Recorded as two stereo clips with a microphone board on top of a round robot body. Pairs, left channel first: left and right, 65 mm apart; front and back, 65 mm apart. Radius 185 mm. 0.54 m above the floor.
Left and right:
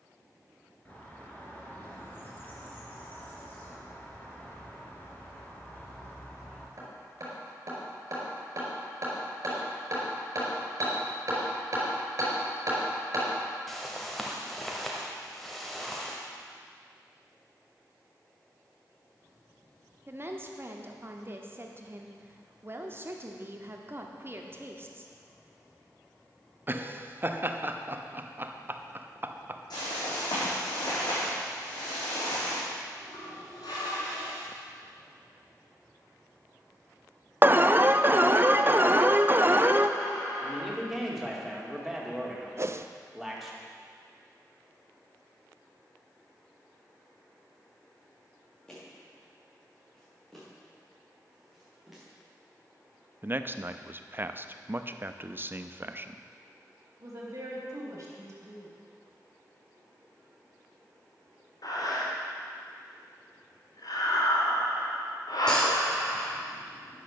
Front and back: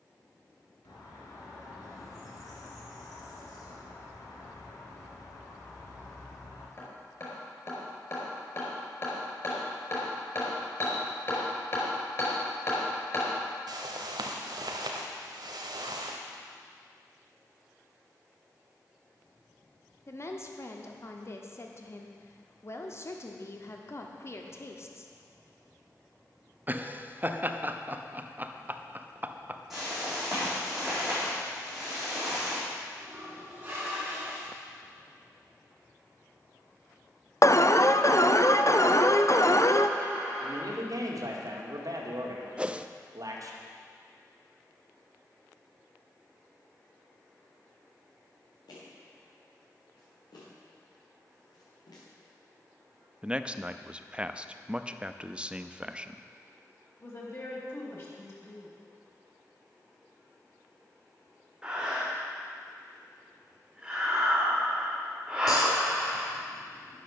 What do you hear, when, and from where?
0.8 s a bird: 25° left, 3 m
6.8 s hammering: 50° right, 4.5 m
13.7 s a whoosh: 175° left, 0.8 m
20.1 s a woman speaking: 40° right, 1.7 m
26.7 s laughter: 130° right, 1.1 m
29.7 s a whoosh: 95° left, 6 m
33.0 s a toilet flushing: 110° left, 4 m
37.4 s an alarm: 35° right, 0.7 m
40.4 s a man speaking: straight behind, 2.5 m
42.6 s a whoosh: 115° right, 0.7 m
48.7 s footsteps: 10° left, 6 m; by 52.0 s 5° right, 5 m
53.2 s a man speaking: 120° right, 0.8 m
57.0 s a woman speaking: 45° right, 3.5 m
61.6 s breathing: 105° left, 2.5 m
65.5 s a drill: 10° left, 3 m